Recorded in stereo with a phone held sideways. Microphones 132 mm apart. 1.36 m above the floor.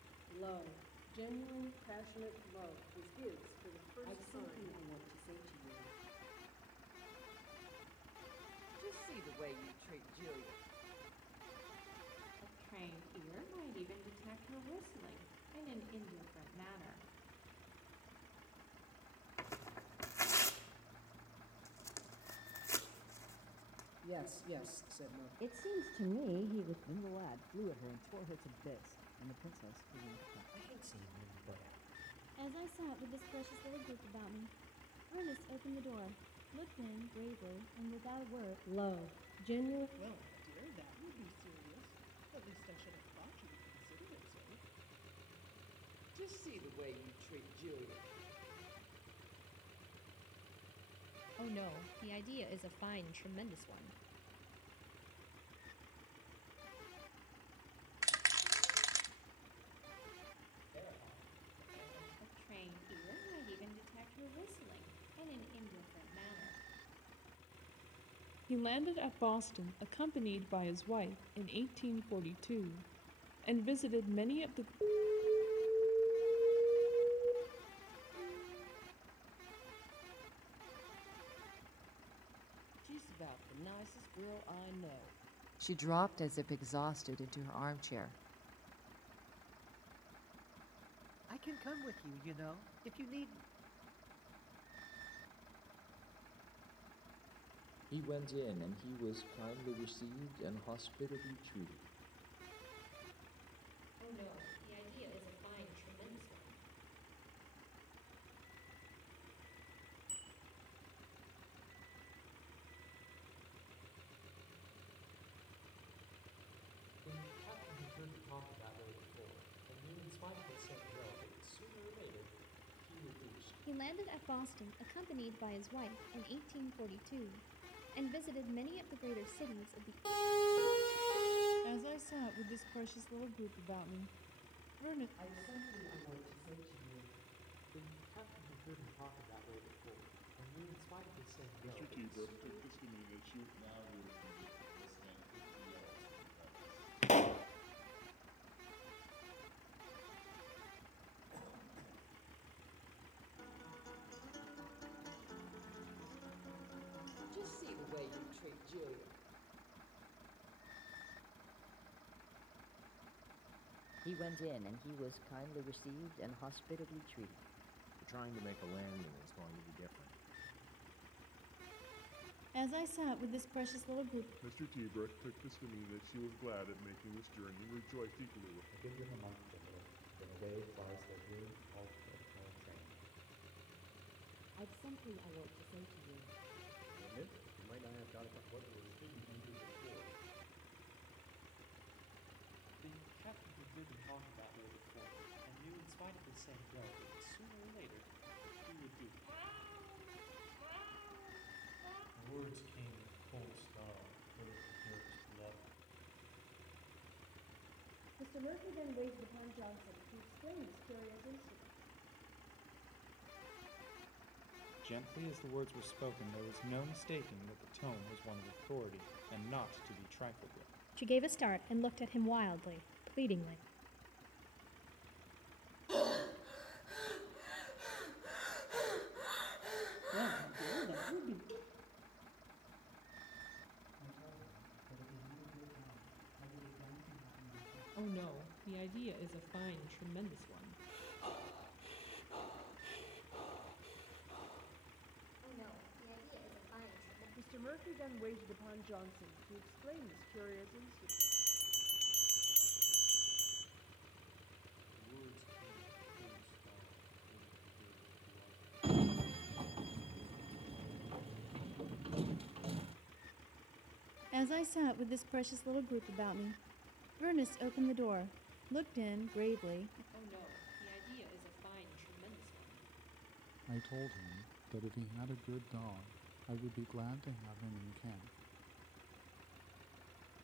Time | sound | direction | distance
0.3 | a woman speaking | 50° left (ahead or behind) | 3.5 m
4.0 | a woman speaking | 55° left (ahead or behind) | 3 m
8.8 | a woman speaking | 10° right (ahead or behind) | 1.9 m
12.4 | a woman speaking | 10° left (ahead or behind) | 4 m
19.4 | tearing paper | 20° left (ahead or behind) | 2 m
24.0 | a man speaking | 35° right (ahead or behind) | 2.5 m
25.4 | a woman speaking | 50° right (ahead or behind) | 1.2 m
26.9 | a man speaking | 60° left (ahead or behind) | 0.7 m
30.5 | a man speaking | 80° right | 4.5 m
32.4 | a woman speaking | 50° right (ahead or behind) | 1.0 m
38.7 | a woman speaking | 50° left (ahead or behind) | 1.0 m
40.0 | a woman speaking | 75° right (ahead or behind) | 2 m
46.1 | a woman speaking | 70° right (ahead or behind) | 3.5 m
51.4 | a woman speaking | 75° left (ahead or behind) | 1.0 m
58.0 | a rattle | 25° right (ahead or behind) | 1.3 m
60.7 | a man speaking | 70° left (ahead or behind) | 8.5 m
62.2 | a woman speaking | 65° left (ahead or behind) | 3.5 m
68.5 | a woman speaking | 60° left (ahead or behind) | 0.9 m
74.8 | an alarm | 20° right (ahead or behind) | 4 m
78.1 | a piano | 65° right (ahead or behind) | 3.5 m
82.8 | a woman speaking | 60° left (ahead or behind) | 1.1 m
85.6 | a woman speaking | 25° left (ahead or behind) | 0.6 m
91.3 | a man speaking | 10° right (ahead or behind) | 1.1 m
97.9 | a man speaking | 35° left (ahead or behind) | 1.7 m
104.0 | a woman speaking | 65° left (ahead or behind) | 7 m
110.1 | a bicycle bell | 75° left (ahead or behind) | 4 m
117.0 | a man speaking | 40° left (ahead or behind) | 5 m
123.7 | a woman speaking | 75° left (ahead or behind) | 1.3 m
130.1 | a siren | 40° left (ahead or behind) | 10 m
131.6 | a woman speaking | 65° left (ahead or behind) | 1.0 m
135.2 | a woman speaking | 10° right (ahead or behind) | 8 m
137.7 | a man speaking | 35° left (ahead or behind) | 3 m
141.6 | a man speaking | 65° left (ahead or behind) | 1.9 m
143.6 | a man speaking | 65° right (ahead or behind) | 8.5 m
147.0 | a pop | 65° left (ahead or behind) | 0.6 m
151.3 | a cough | 70° right (ahead or behind) | 9.5 m
153.4 | a guitar | 30° left (ahead or behind) | 3 m
157.3 | a woman speaking | 45° right (ahead or behind) | 4 m
164.1 | a man speaking | 10° left (ahead or behind) | 0.9 m
168.0 | a man speaking | 30° left (ahead or behind) | 1.1 m
172.5 | a woman speaking | 60° right (ahead or behind) | 1.3 m
174.4 | a man speaking | 25° left (ahead or behind) | 1.0 m
178.7 | a man speaking | 75° right (ahead or behind) | 4.5 m
184.6 | a woman speaking | 45° right (ahead or behind) | 1.8 m
186.9 | a man speaking | 15° right (ahead or behind) | 2.5 m
188.5 | a man speaking | 60° left (ahead or behind) | 5 m
192.8 | a man speaking | 80° left | 3 m
199.2 | a cat meowing | 50° right (ahead or behind) | 4 m
202.2 | a man speaking | 65° left (ahead or behind) | 6.5 m
208.2 | a woman speaking | 65° right (ahead or behind) | 2.5 m
214.8 | a man speaking | 60° left (ahead or behind) | 1.5 m
221.0 | a woman speaking | 75° left (ahead or behind) | 0.8 m
225.9 | breathing | 5° left (ahead or behind) | 3.5 m
230.1 | a woman speaking | 55° right (ahead or behind) | 2.5 m
231.5 | a cowbell | 65° left (ahead or behind) | 7 m
234.0 | a man speaking | 80° left | 7.5 m
238.0 | a woman speaking | 55° left (ahead or behind) | 1.8 m
240.9 | breathing | 50° left (ahead or behind) | 1.7 m
245.4 | a woman speaking | 20° left (ahead or behind) | 6.5 m
247.4 | a woman speaking | 10° right (ahead or behind) | 1.3 m
251.1 | a bell | 65° right (ahead or behind) | 2 m
255.0 | a man speaking | 75° left (ahead or behind) | 3.5 m
258.8 | a sliding door | 45° right (ahead or behind) | 0.7 m
264.3 | a woman speaking | 75° right (ahead or behind) | 0.6 m
270.1 | a woman speaking | 65° left (ahead or behind) | 3.5 m
273.7 | a man speaking | 40° right (ahead or behind) | 0.5 m